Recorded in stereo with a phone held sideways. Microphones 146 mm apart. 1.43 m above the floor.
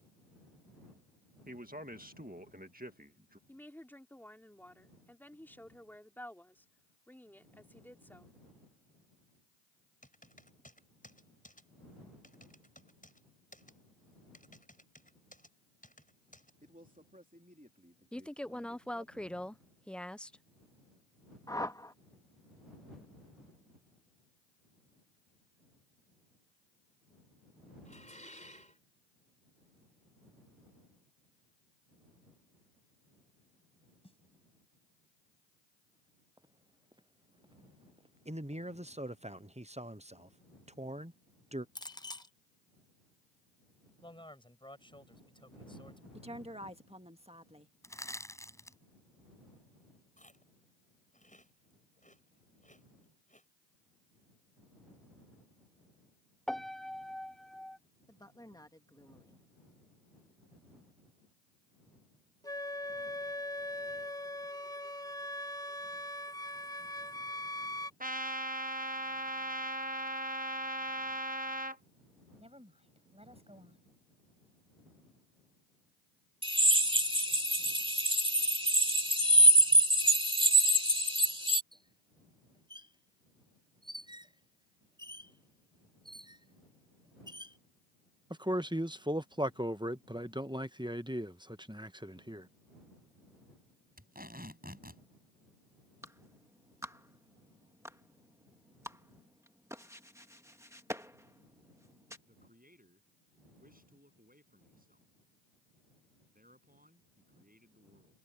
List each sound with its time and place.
1.5 s a man speaking: 80° right
3.5 s a woman speaking: 15° left (ahead or behind)
10.0 s typing on a keyboard: 65° left (ahead or behind)
16.6 s a man speaking: 65° right (ahead or behind)
18.1 s a woman speaking: 5° left (ahead or behind)
21.5 s a whoosh: 25° left (ahead or behind)
27.9 s dishes clattering: 55° left (ahead or behind)
34.0 s a snare drum: 40° left (ahead or behind)
36.4 s footsteps: 25° right (ahead or behind); by 39.2 s 45° right (ahead or behind)
38.2 s a man speaking: 50° right (ahead or behind)
41.8 s a clink: 30° left (ahead or behind)
44.0 s a man speaking: 35° left (ahead or behind)
46.1 s a woman speaking: 45° right (ahead or behind)
47.8 s crushing: 20° left (ahead or behind)
50.2 s chewing: 60° left (ahead or behind)
56.5 s a piano: 5° left (ahead or behind)
58.1 s a woman speaking: 25° left (ahead or behind)
62.4 s a flute: 25° left (ahead or behind)
68.0 s a trumpet: 70° right (ahead or behind)
72.4 s a woman speaking: 45° right (ahead or behind)
76.4 s a drill: 35° right (ahead or behind)
81.7 s a squeak: 30° right (ahead or behind)
88.3 s a man speaking: 30° right (ahead or behind)
94.0 s tape being pulled: 85° right
96.0 s a clap: 20° right (ahead or behind)
102.3 s a man speaking: 75° right (ahead or behind)